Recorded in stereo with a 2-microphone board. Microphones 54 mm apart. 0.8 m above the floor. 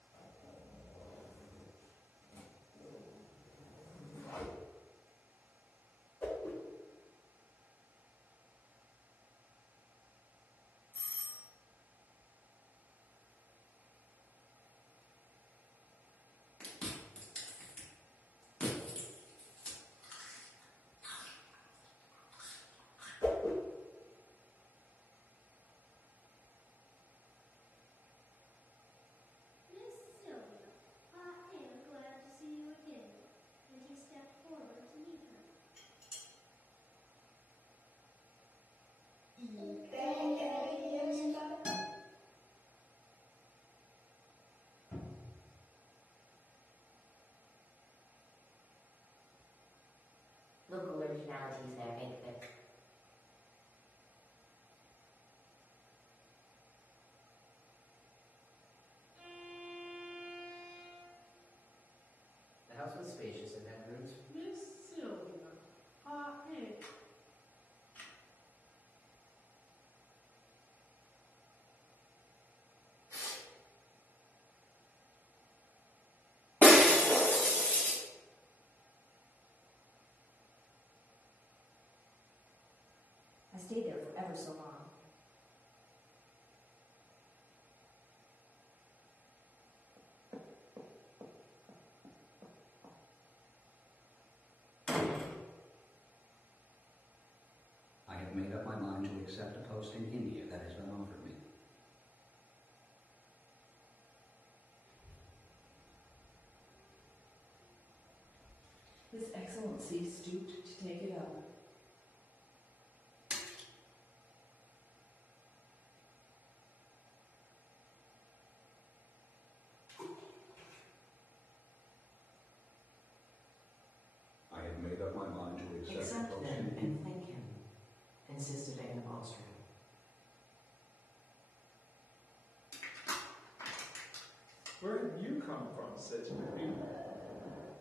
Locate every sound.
0.1 s a zipper: 65° left (ahead or behind), 1.0 m
6.2 s a whoosh: 35° left (ahead or behind), 0.6 m
10.9 s a doorbell: 35° left (ahead or behind), 0.9 m
16.6 s chewing: 20° left (ahead or behind), 1.0 m
23.2 s a whoosh: 70° left (ahead or behind), 1.8 m
29.7 s a woman speaking: centre (ahead or behind), 0.7 m
35.8 s dishes clattering: 15° right (ahead or behind), 1.5 m
39.4 s singing: 35° right (ahead or behind), 1.0 m
41.6 s a guitar: 25° right (ahead or behind), 1.6 m
44.9 s a cupboard door: 60° left (ahead or behind), 0.9 m
50.7 s a woman speaking: 20° left (ahead or behind), 1.5 m
52.4 s a finger snap: 50° left (ahead or behind), 1.3 m
59.1 s a violin: 25° right (ahead or behind), 1.2 m
62.7 s a man speaking: 45° left (ahead or behind), 1.3 m
64.3 s a woman speaking: 15° left (ahead or behind), 0.8 m
66.8 s a camera shutter: 35° left (ahead or behind), 0.6 m
73.1 s tearing paper: 85° left, 1.2 m
76.6 s breaking glass: 30° left (ahead or behind), 0.9 m
83.5 s a woman speaking: 55° right (ahead or behind), 0.7 m
90.0 s knocking: 85° right, 0.5 m
94.9 s a door slam: 10° left (ahead or behind), 0.7 m
98.1 s a man speaking: 15° right (ahead or behind), 0.8 m
104.8 s a child speaking: 15° left (ahead or behind), 1.4 m
109.1 s a woman speaking: centre (ahead or behind), 1.0 m
113.3 s a splash: 25° right (ahead or behind), 0.6 m
119.9 s a splash: 55° left (ahead or behind), 1.3 m
124.5 s a man speaking: 30° left (ahead or behind), 1.4 m
125.9 s a woman speaking: 30° left (ahead or behind), 1.4 m
132.7 s crushing: 75° left (ahead or behind), 0.8 m
134.8 s a woman speaking: 55° left (ahead or behind), 0.8 m
136.3 s an explosion: 85° right, 0.6 m